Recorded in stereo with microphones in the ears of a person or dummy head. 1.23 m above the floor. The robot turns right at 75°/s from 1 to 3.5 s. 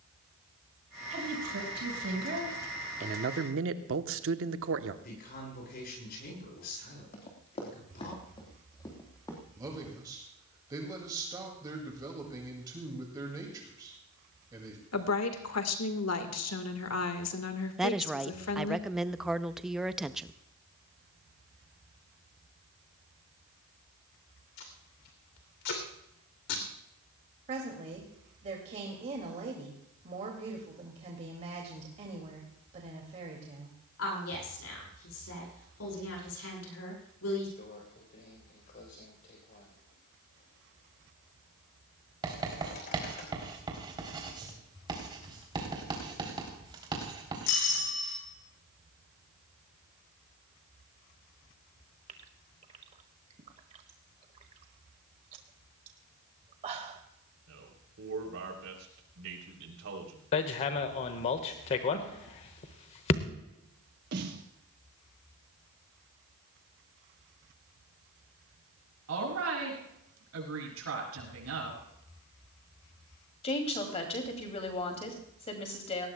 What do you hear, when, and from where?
1.1 s a woman speaking: 145° right, 5 m; by 2.6 s 35° right, 5 m
3.0 s a man speaking: 140° right, 0.9 m; by 4.9 s 105° right, 0.9 m
5.0 s a man speaking: 55° left (ahead or behind), 9 m
7.1 s running footsteps: 35° left (ahead or behind), 3.5 m; by 9.4 s 15° left (ahead or behind), 3.5 m
9.6 s a man speaking: 20° right (ahead or behind), 2 m
14.9 s a woman speaking: 75° left (ahead or behind), 1.5 m
17.8 s a woman speaking: 5° right (ahead or behind), 0.5 m
24.6 s tape being pulled: 60° left (ahead or behind), 2.5 m
27.5 s a woman speaking: 35° right (ahead or behind), 2.5 m
34.0 s a woman speaking: 85° left, 9 m
37.6 s a microwave: 45° left (ahead or behind), 3.5 m
42.2 s writing: 25° right (ahead or behind), 3 m
47.5 s a doorbell: 55° left (ahead or behind), 9 m
52.1 s a gasp: 35° right (ahead or behind), 1.5 m
57.5 s a man speaking: 70° right (ahead or behind), 3 m
60.3 s hammering: 35° left (ahead or behind), 1.1 m
64.1 s a snare drum: 55° right (ahead or behind), 1.3 m
69.1 s a woman speaking: 85° right, 6.5 m
73.4 s a woman speaking: 30° left (ahead or behind), 2.5 m